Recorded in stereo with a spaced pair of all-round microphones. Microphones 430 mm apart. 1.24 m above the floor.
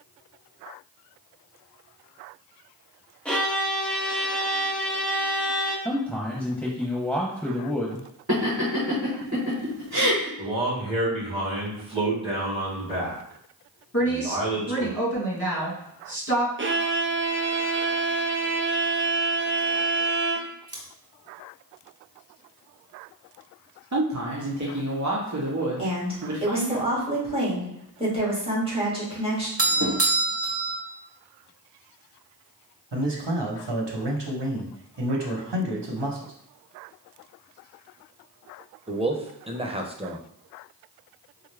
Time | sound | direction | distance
3.2 | a violin | centre (ahead or behind) | 1.6 m
5.8 | a man speaking | 5° left (ahead or behind) | 0.7 m
8.3 | laughter | 40° right (ahead or behind) | 1.1 m
10.4 | a man speaking | 10° right (ahead or behind) | 1.7 m
13.9 | a woman speaking | 35° left (ahead or behind) | 1.8 m
16.6 | a violin | 30° right (ahead or behind) | 0.5 m
20.7 | scissors | 35° right (ahead or behind) | 0.9 m
23.9 | a man speaking | 45° right (ahead or behind) | 0.8 m
25.8 | a woman speaking | 15° right (ahead or behind) | 2.0 m
29.6 | a doorbell | 35° right (ahead or behind) | 0.8 m
32.9 | a man speaking | 80° right | 0.9 m
38.9 | a man speaking | 15° right (ahead or behind) | 0.6 m